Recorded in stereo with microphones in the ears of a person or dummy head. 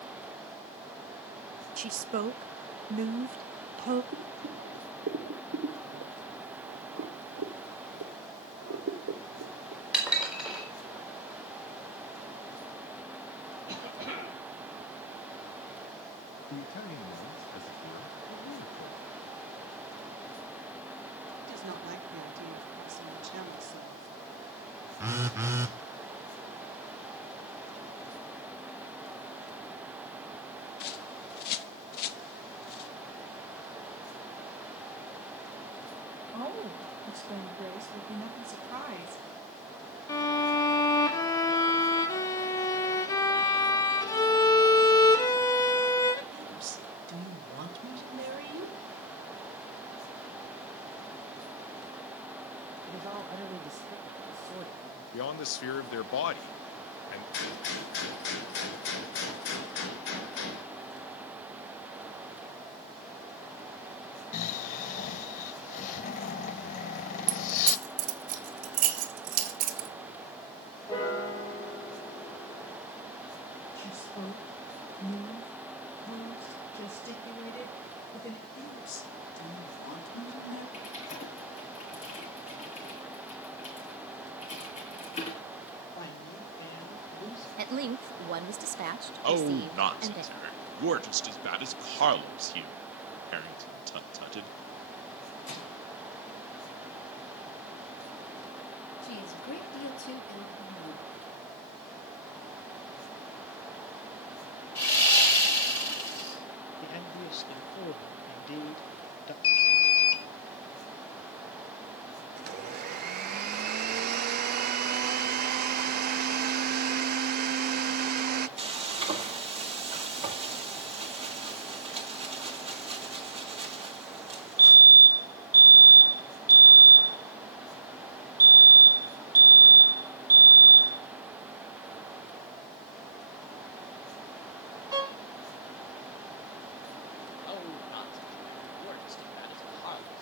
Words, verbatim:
She spoke, moved, poked. The Italian words, as it were, were wonderful. He does not like the idea of crossing the channel so often. Oh, exclaimed Grace, looking up in surprise. Do you want me to marry you? It is all utterly despicable, sort of. Beyond the sphere of their body. And moved, posed, gesticulated with an innocent, do you want me to marry? At length, one was dispatched, oh, received, nonsense, and Eric. You're just as bad as Carlos here, Harrington tut-tutted. She is a great deal too ill for me. Envious and horrible, indeed.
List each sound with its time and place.
1.8 s a woman speaking: 45° right (ahead or behind), 0.6 m
4.1 s boiling: 80° right, 1.5 m
9.9 s dishes clattering: 5° right (ahead or behind), 4 m
13.7 s a cough: 20° right (ahead or behind), 4.5 m
16.5 s a man speaking: 50° left (ahead or behind), 1.4 m
21.4 s a woman speaking: 60° right (ahead or behind), 1.6 m
25.0 s a phone buzzing: 15° right (ahead or behind), 0.8 m
30.8 s a bird: 55° left (ahead or behind), 1.2 m
36.3 s a woman speaking: 15° right (ahead or behind), 1.7 m
40.1 s a violin: 20° left (ahead or behind), 1.2 m
46.3 s a woman speaking: 55° right (ahead or behind), 2 m
52.9 s a man speaking: 15° right (ahead or behind), 1.1 m
55.1 s a man speaking: 80° left, 0.5 m
57.3 s a gunshot: 70° left (ahead or behind), 4.5 m
64.3 s snoring: 45° left (ahead or behind), 0.5 m
67.3 s keys jangling: 50° right (ahead or behind), 1.6 m
70.9 s a piano: 25° left (ahead or behind), 6.5 m
73.8 s a woman speaking: 10° left (ahead or behind), 2 m
78.5 s a woman speaking: 75° left (ahead or behind), 4.5 m
80.7 s typing on a keyboard: 35° left (ahead or behind), 8 m
86.0 s a woman speaking: 20° left (ahead or behind), 5.5 m
87.6 s a woman speaking: 50° right (ahead or behind), 0.5 m
89.2 s a man speaking: 70° right (ahead or behind), 0.8 m
95.5 s a microwave: 40° left (ahead or behind), 5 m
99.0 s a woman speaking: 55° left (ahead or behind), 2.5 m
104.8 s sawing: 15° left (ahead or behind), 7.5 m
106.8 s a man speaking: 45° left (ahead or behind), 1.5 m
109.4 s an alarm: 30° left (ahead or behind), 1.6 m
112.4 s a blender: 50° right (ahead or behind), 0.5 m
118.6 s frying: 35° right (ahead or behind), 1.6 m
124.6 s a fire alarm: 50° right (ahead or behind), 1.8 m
134.9 s a violin: 20° right (ahead or behind), 1.0 m
137.4 s a man speaking: 25° left (ahead or behind), 1.5 m